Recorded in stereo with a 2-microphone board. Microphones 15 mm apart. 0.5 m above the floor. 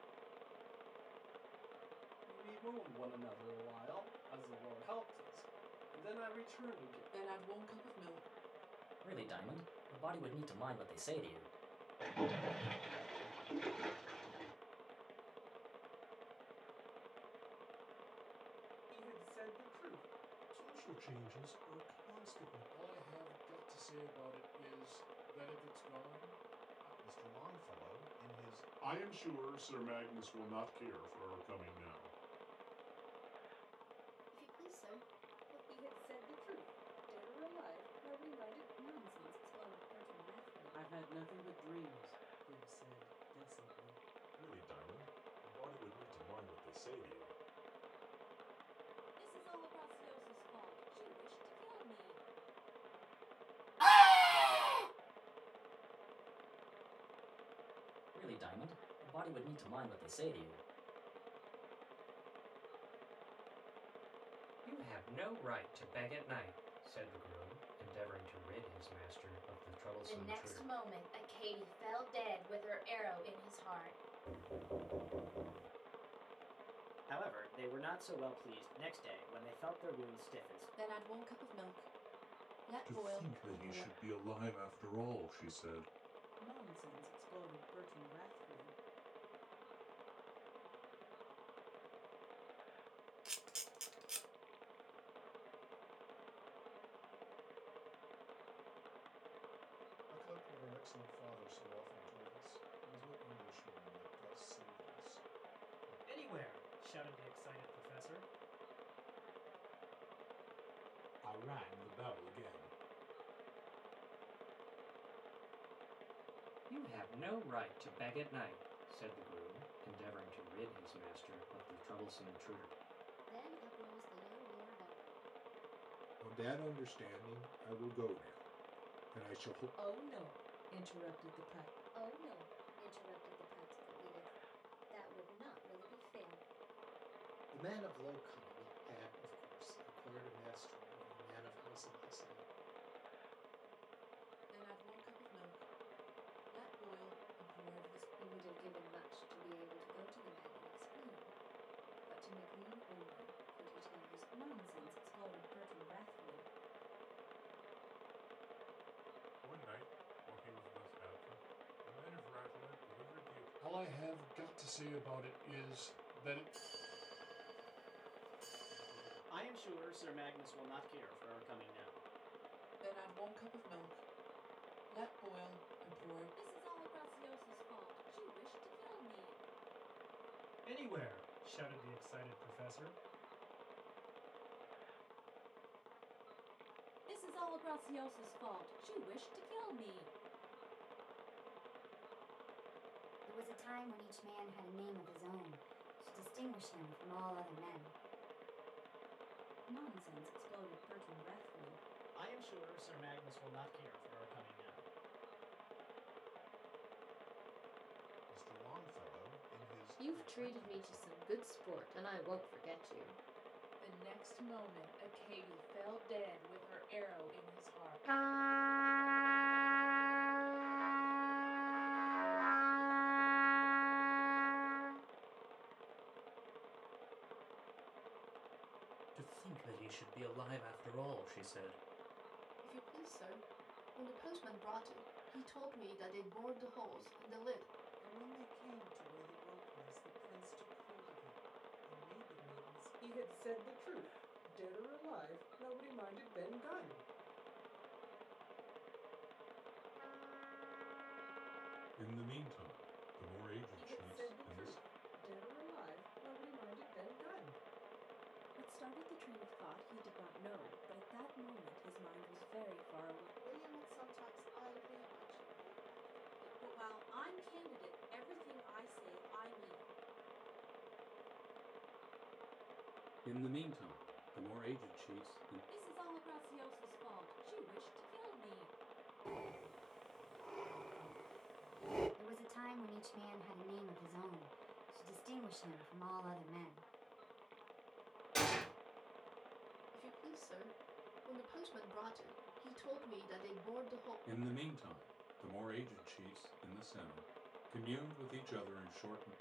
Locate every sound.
2.3 s a man speaking: 50° left (ahead or behind), 1.5 m
7.1 s a woman speaking: 5° left (ahead or behind), 1.2 m
9.0 s a man speaking: 15° right (ahead or behind), 0.8 m
12.0 s a splash: 40° left (ahead or behind), 1.8 m
18.9 s a woman speaking: 35° left (ahead or behind), 1.6 m
20.5 s a man speaking: 40° left (ahead or behind), 2 m
22.7 s a man speaking: 40° left (ahead or behind), 1.4 m
27.0 s a man speaking: 35° left (ahead or behind), 1.9 m
28.8 s a man speaking: 35° left (ahead or behind), 1.5 m
34.3 s a woman speaking: 30° right (ahead or behind), 0.9 m
35.7 s a woman speaking: 45° left (ahead or behind), 1.7 m
38.8 s a woman speaking: 40° left (ahead or behind), 2.0 m
40.7 s a woman speaking: 20° left (ahead or behind), 0.8 m
44.4 s a man speaking: 25° left (ahead or behind), 1.9 m
49.2 s a woman speaking: 40° left (ahead or behind), 1.5 m
53.8 s a scream: 15° right (ahead or behind), 0.7 m
58.1 s a man speaking: 35° left (ahead or behind), 1.3 m
64.7 s a man speaking: 25° right (ahead or behind), 1.8 m
70.1 s a woman speaking: 35° left (ahead or behind), 1.8 m
74.2 s knocking: 40° left (ahead or behind), 1.8 m
77.1 s a man speaking: 25° left (ahead or behind), 1.3 m
80.8 s a woman speaking: 25° right (ahead or behind), 0.7 m
82.8 s a man speaking: 45° right (ahead or behind), 1.4 m
86.4 s a woman speaking: 40° left (ahead or behind), 0.9 m
93.2 s a camera shutter: 35° right (ahead or behind), 0.5 m
100.1 s a man speaking: 15° right (ahead or behind), 1.1 m
106.1 s a man speaking: 30° left (ahead or behind), 1.0 m
111.2 s a man speaking: 5° left (ahead or behind), 1.5 m
116.7 s a man speaking: 10° right (ahead or behind), 1.2 m
123.3 s a woman speaking: 20° right (ahead or behind), 1.0 m
126.2 s a man speaking: 15° left (ahead or behind), 0.6 m
129.8 s a woman speaking: 5° right (ahead or behind), 0.8 m
131.9 s a woman speaking: 40° left (ahead or behind), 1.6 m
137.5 s a man speaking: 15° right (ahead or behind), 1.3 m
144.5 s a woman speaking: 45° left (ahead or behind), 2 m
148.2 s a woman speaking: 25° right (ahead or behind), 1.3 m
154.3 s a woman speaking: 15° right (ahead or behind), 1.2 m
159.4 s a man speaking: 35° left (ahead or behind), 2 m
163.6 s a man speaking: 20° right (ahead or behind), 0.9 m
166.5 s a bell: 15° left (ahead or behind), 1.0 m
169.3 s a man speaking: 30° right (ahead or behind), 0.8 m
172.8 s a woman speaking: 45° left (ahead or behind), 1.9 m
176.4 s a woman speaking: 50° left (ahead or behind), 1.6 m
180.7 s a man speaking: 45° left (ahead or behind), 1.9 m
187.1 s a woman speaking: 25° left (ahead or behind), 0.7 m
193.3 s a woman speaking: 5° left (ahead or behind), 1.4 m
199.7 s a woman speaking: 30° right (ahead or behind), 1.5 m
202.2 s a man speaking: 5° left (ahead or behind), 1.4 m
208.3 s a man speaking: 40° left (ahead or behind), 2 m
210.0 s a woman speaking: 20° right (ahead or behind), 0.7 m
213.8 s a woman speaking: 45° left (ahead or behind), 1.9 m
218.1 s a trumpet: 80° left, 0.9 m
229.2 s a man speaking: centre (ahead or behind), 0.8 m
232.6 s a woman speaking: 45° left (ahead or behind), 1.1 m
238.0 s a woman speaking: 50° left (ahead or behind), 1.7 m
243.0 s a woman speaking: 40° left (ahead or behind), 1.2 m
250.0 s a trumpet: 60° right (ahead or behind), 1.0 m
252.0 s a man speaking: 40° left (ahead or behind), 2 m
253.8 s a woman speaking: 20° left (ahead or behind), 1.6 m
258.6 s a woman speaking: 20° right (ahead or behind), 0.7 m
263.4 s a woman speaking: 50° left (ahead or behind), 1.5 m
266.6 s a woman speaking: 50° left (ahead or behind), 1.3 m
273.2 s a man speaking: 20° left (ahead or behind), 0.7 m
275.7 s a woman speaking: 25° left (ahead or behind), 0.8 m
279.2 s breathing: 45° left (ahead or behind), 0.7 m
282.2 s a woman speaking: 40° left (ahead or behind), 2 m
288.4 s a gunshot: 40° left (ahead or behind), 1.4 m
289.9 s a woman speaking: 15° right (ahead or behind), 1.6 m
294.3 s a man speaking: centre (ahead or behind), 1.0 m